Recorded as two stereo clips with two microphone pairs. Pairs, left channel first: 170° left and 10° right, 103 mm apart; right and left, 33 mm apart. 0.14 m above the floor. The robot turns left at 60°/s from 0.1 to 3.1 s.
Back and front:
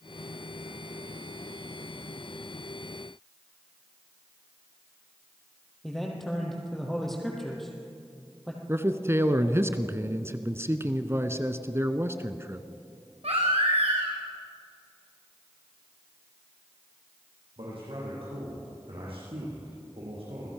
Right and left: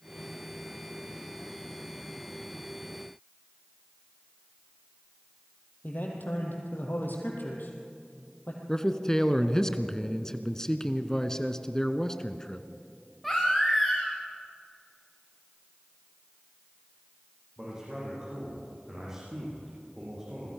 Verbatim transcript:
He then turned to the Holy Scriptures. What? Griffith Taylor and his companions had been seeking advice as to their western trip. But it's rather cool, and I skied almost all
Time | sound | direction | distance
5.8 | a man speaking | 100° right | 5 m
8.7 | a man speaking | 40° right | 1.2 m
13.2 | a baby crying | 5° right | 5.5 m
17.6 | a man speaking | 15° left | 7.5 m